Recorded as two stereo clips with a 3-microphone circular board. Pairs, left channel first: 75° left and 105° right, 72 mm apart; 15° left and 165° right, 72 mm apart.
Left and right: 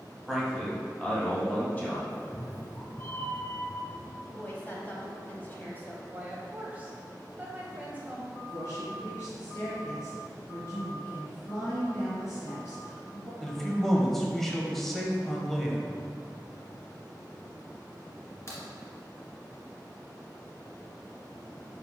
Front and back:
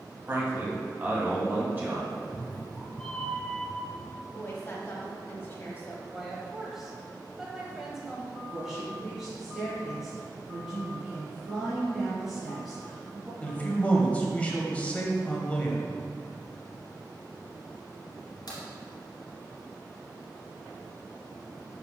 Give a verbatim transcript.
Frankly, I don't like John. Boy sat down in his chair and said, why, of course. But my friend's home. Before she reached the staircase, Regina came flying down the steps. In a few moments, we shall be safe on land.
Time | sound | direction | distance
0.3 | a man speaking | 155° left | 1.9 m
2.1 | a cat meowing | 85° left | 0.7 m
4.3 | a woman speaking | 35° left | 1.3 m
6.1 | a woman speaking | 90° right | 1.5 m
8.3 | a woman speaking | 110° left | 1.8 m
13.4 | a man speaking | 5° right | 1.0 m
18.5 | a crack | 25° left | 2 m